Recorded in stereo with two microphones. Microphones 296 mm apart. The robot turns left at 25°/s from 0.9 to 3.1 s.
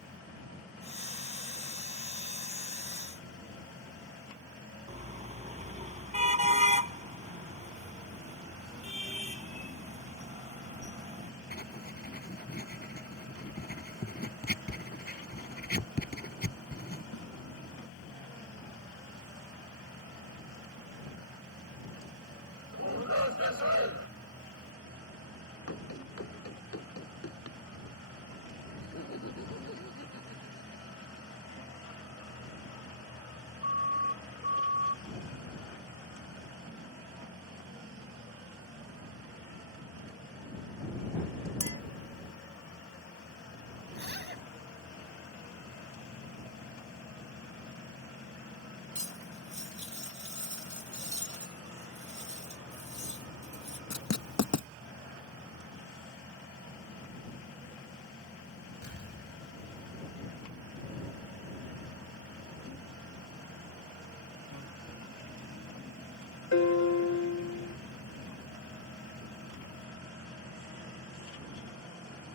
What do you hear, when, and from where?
4.9 s a car horn: 20° right (ahead or behind)
11.5 s writing: 30° left (ahead or behind)
17.1 s a snare drum: 85° left
22.7 s a shout: 55° right (ahead or behind)
25.7 s running footsteps: 50° left (ahead or behind)
28.8 s laughter: 50° left (ahead or behind)
33.6 s a siren: 35° left (ahead or behind); by 35.0 s 40° left (ahead or behind)
41.6 s a clink: 60° left (ahead or behind)
43.9 s a zipper: 35° right (ahead or behind)
49.0 s cutlery clinking: 20° right (ahead or behind)
53.9 s writing: 60° left (ahead or behind)
58.8 s an explosion: 50° left (ahead or behind)
64.5 s a bicycle bell: 60° right (ahead or behind)
66.5 s a piano: 70° left (ahead or behind)